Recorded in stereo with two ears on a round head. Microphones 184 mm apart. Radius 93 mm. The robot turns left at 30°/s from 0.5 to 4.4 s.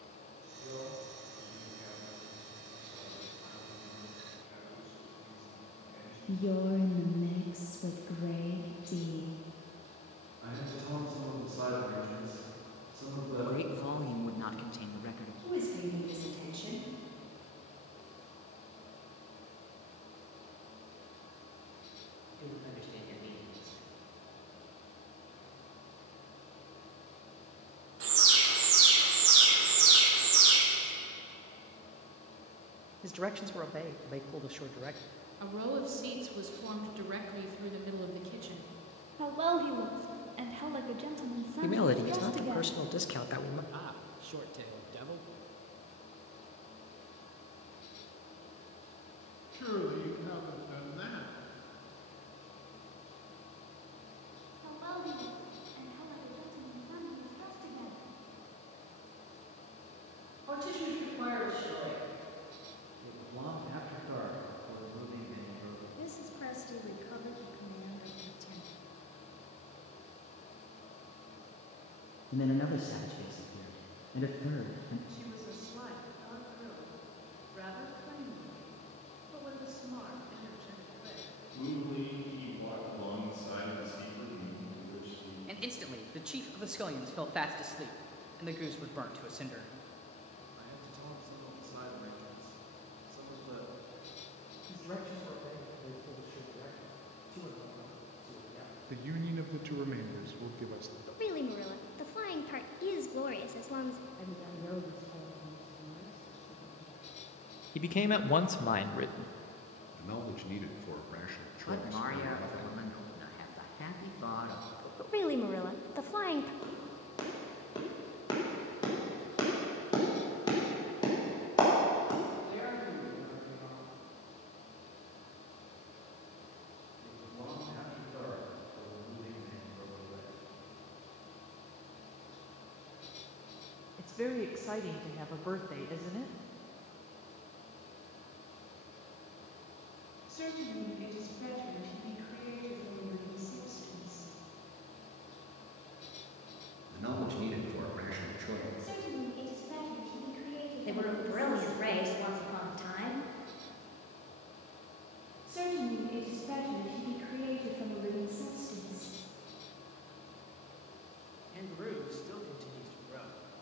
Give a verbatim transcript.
Ja, lieben gerne. So um, I also eat anything. You're in the mix with Greg D. I have to taunt some of the side arrangements. Some of the. Great volume would not contain the record of. Who is paying you this attention? Don't understand your meaning, mister. His directions were obeyed. They pulled a short directive. A row of seats was formed directly through the middle of the kitchen. How well he looks, and how like a gentleman's son. Humility is not the personal discount that we must. Ah, short-tailed devil. Surely you haven't done that. How well he looks, and how like a gentleman's son he is dressed again. Our tissues require destroying. It was long after dark before removing any rope. Missus Presty recovered the command of the temple. And then another savage face appeared, and a third, and... She was a slight, dark girl, rather plain-looking, but with a smart, energetic way. Moodily, he walked alongside of the steeper beam with which the... And instantly, the chief of the scullions fell fast asleep, and the goose was burnt to a cinder. I had to taunt some of the side arrangements. Some of the... His directions were obeyed. They pulled a short directive. Two in one room, two in the other. The union of the two remainders will give us the... But really, Marilla, the flying part is glorious as long as... Everybody knows this fellow needs flies. He became at once mind-ridden. The knowledge needed for a rational choice. But Marya Romanovna had the happy thought of... But really, Marilla, the flying... It was long after dark before the moving man broke away. It's very exciting to have a birthday, isn't it? Certainly, it is better to be creative in your existence. The knowledge needed for a rational choice. Certainly, it is better to be creative. They were a brilliant race once upon a time. Certainly, it is better to be created from a living substance. And Rue still continues to grow.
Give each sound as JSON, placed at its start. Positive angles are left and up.
{"t": 0.6, "sound": "a man speaking", "azimuth_deg": -100, "distance_m": 5.0}
{"t": 6.3, "sound": "a woman speaking", "side_deg": 40, "distance_m": 0.5}
{"t": 10.4, "sound": "a man speaking", "side_deg": -70, "distance_m": 3.0}
{"t": 13.4, "sound": "a man speaking", "side_deg": 65, "distance_m": 0.8}
{"t": 15.4, "sound": "a woman speaking", "side_deg": -25, "distance_m": 3.0}
{"t": 22.3, "sound": "a man speaking", "side_deg": 45, "distance_m": 2.0}
{"t": 28.0, "sound": "an alarm", "side_deg": -75, "distance_m": 1.5}
{"t": 33.0, "sound": "a man speaking", "side_deg": -5, "distance_m": 0.5}
{"t": 35.4, "sound": "a woman speaking", "side_deg": -65, "distance_m": 1.1}
{"t": 39.2, "sound": "a woman speaking", "side_deg": -30, "distance_m": 0.8}
{"t": 41.6, "sound": "a man speaking", "side_deg": 60, "distance_m": 0.6}
{"t": 43.7, "sound": "a man speaking", "side_deg": -75, "distance_m": 0.6}
{"t": 49.5, "sound": "a man speaking", "side_deg": 65, "distance_m": 1.1}
{"t": 54.6, "sound": "a woman speaking", "side_deg": -85, "distance_m": 1.2}
{"t": 60.5, "sound": "a woman speaking", "side_deg": -20, "distance_m": 3.5}
{"t": 63.0, "sound": "a man speaking", "side_deg": -70, "distance_m": 1.2}
{"t": 66.0, "sound": "a woman speaking", "side_deg": 70, "distance_m": 1.0}
{"t": 72.3, "sound": "a man speaking", "side_deg": 60, "distance_m": 0.7}
{"t": 75.1, "sound": "a woman speaking", "side_deg": -5, "distance_m": 2.5}
{"t": 81.5, "sound": "a man speaking", "side_deg": 80, "distance_m": 2.5}
{"t": 85.5, "sound": "a man speaking", "side_deg": -5, "distance_m": 0.7}
{"t": 90.6, "sound": "a man speaking", "side_deg": -70, "distance_m": 1.6}
{"t": 94.7, "sound": "a man speaking", "side_deg": 15, "distance_m": 1.2}
{"t": 98.9, "sound": "a man speaking", "side_deg": -45, "distance_m": 0.8}
{"t": 101.1, "sound": "a woman speaking", "side_deg": 40, "distance_m": 0.5}
{"t": 104.2, "sound": "a woman speaking", "side_deg": 10, "distance_m": 1.0}
{"t": 107.8, "sound": "a man speaking", "side_deg": 40, "distance_m": 0.5}
{"t": 109.9, "sound": "a man speaking", "side_deg": 45, "distance_m": 0.8}
{"t": 111.7, "sound": "a man speaking", "side_deg": 65, "distance_m": 1.1}
{"t": 115.0, "sound": "a woman speaking", "side_deg": 10, "distance_m": 0.6}
{"t": 116.6, "sound": "a clap", "side_deg": 20, "distance_m": 1.8}
{"t": 122.4, "sound": "a woman speaking", "side_deg": 25, "distance_m": 4.0}
{"t": 127.0, "sound": "a man speaking", "side_deg": 0, "distance_m": 3.0}
{"t": 134.0, "sound": "a woman speaking", "side_deg": 5, "distance_m": 0.6}
{"t": 140.3, "sound": "a woman speaking", "side_deg": 55, "distance_m": 3.0}
{"t": 146.9, "sound": "a man speaking", "side_deg": -55, "distance_m": 2.0}
{"t": 148.8, "sound": "a woman speaking", "side_deg": 5, "distance_m": 3.5}
{"t": 150.8, "sound": "a woman speaking", "side_deg": 45, "distance_m": 1.7}
{"t": 155.5, "sound": "a woman speaking", "side_deg": -10, "distance_m": 1.8}
{"t": 161.5, "sound": "a man speaking", "side_deg": 5, "distance_m": 1.4}